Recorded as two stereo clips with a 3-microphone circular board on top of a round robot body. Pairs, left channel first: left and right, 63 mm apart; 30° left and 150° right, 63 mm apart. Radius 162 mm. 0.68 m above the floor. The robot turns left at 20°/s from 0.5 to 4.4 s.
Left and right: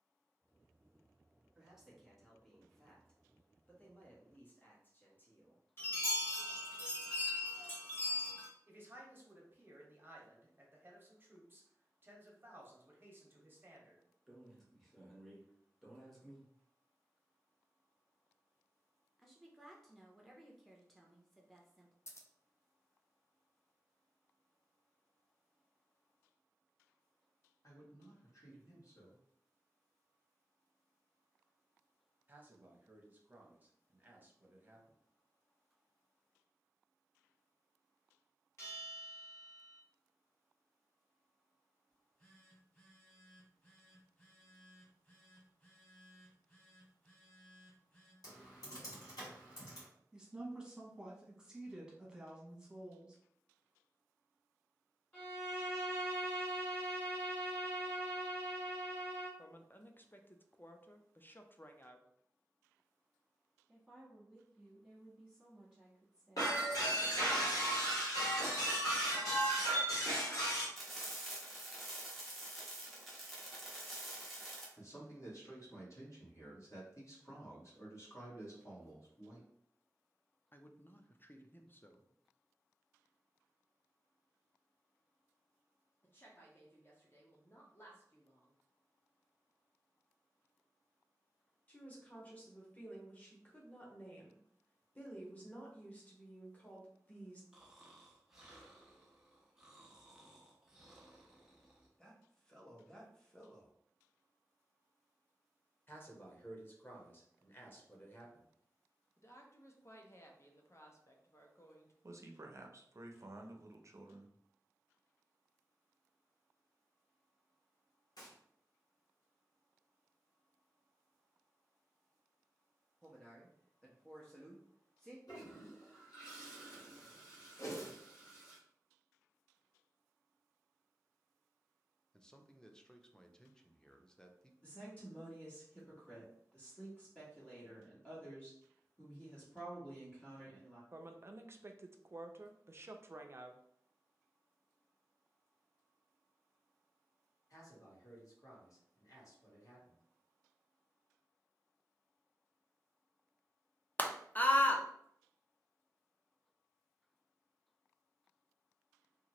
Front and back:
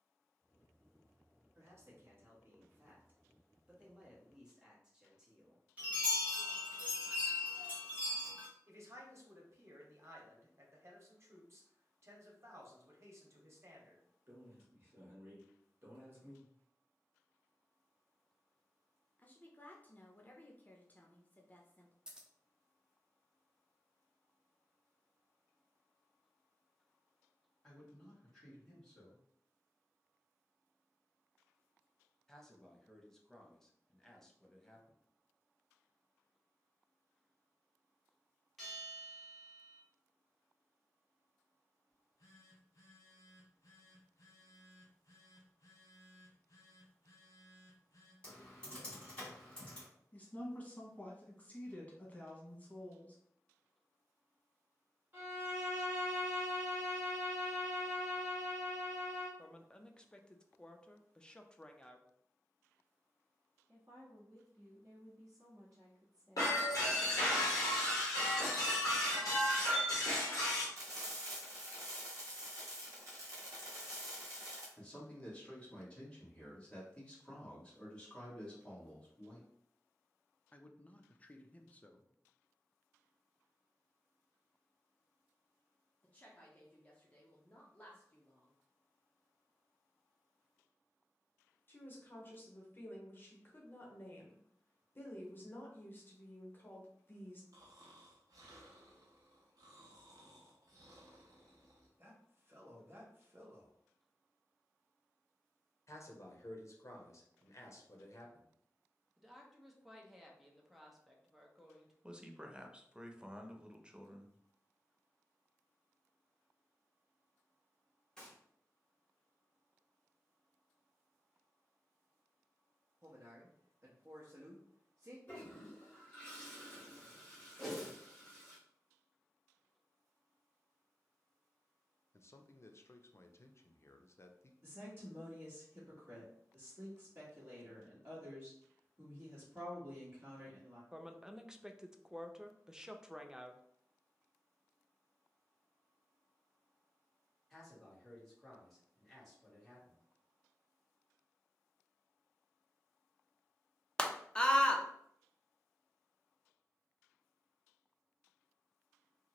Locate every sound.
1.6 s a man speaking: 165° right, 1.4 m; by 5.7 s 135° left, 1.4 m
5.8 s a chime: 140° left, 1.1 m
8.7 s a man speaking: 135° right, 1.1 m
14.3 s a man speaking: 175° left, 1.4 m
19.2 s a woman speaking: 5° left, 0.6 m
22.1 s scissors: 135° left, 0.5 m
27.6 s a man speaking: 110° left, 1.9 m
32.3 s a man speaking: 50° right, 0.8 m
38.6 s a bell: 115° left, 1.7 m
41.9 s a phone buzzing: 30° left, 1.2 m
48.2 s typing on a keyboard: 105° left, 1.9 m
50.1 s a woman speaking: 20° right, 1.0 m
55.1 s a violin: 160° left, 1.7 m
59.4 s a woman speaking: 90° left, 0.5 m
63.7 s a woman speaking: 175° right, 1.4 m
66.4 s breaking glass: 60° left, 1.1 m
70.8 s frying: straight behind, 0.9 m
74.8 s a man speaking: 100° left, 1.7 m
80.5 s a man speaking: 75° left, 0.6 m
86.0 s a woman speaking: 80° left, 0.9 m
91.7 s a woman speaking: 45° left, 1.0 m
97.5 s snoring: 175° right, 0.5 m
102.0 s a man speaking: 170° left, 1.1 m
105.9 s a man speaking: 45° left, 1.0 m
109.2 s a woman speaking: 125° left, 0.7 m
112.0 s a man speaking: 80° right, 0.6 m
118.2 s a gunshot: 110° left, 0.7 m
123.0 s a man speaking: 170° left, 0.8 m
125.3 s a toilet flushing: 95° left, 1.5 m
127.6 s a whoosh: 115° left, 1.1 m
132.1 s a man speaking: 15° left, 0.5 m
134.6 s a woman speaking: 160° left, 1.3 m
140.9 s a woman speaking: 75° right, 0.5 m
147.5 s a man speaking: 115° left, 1.5 m
154.0 s a scream: 85° left, 0.6 m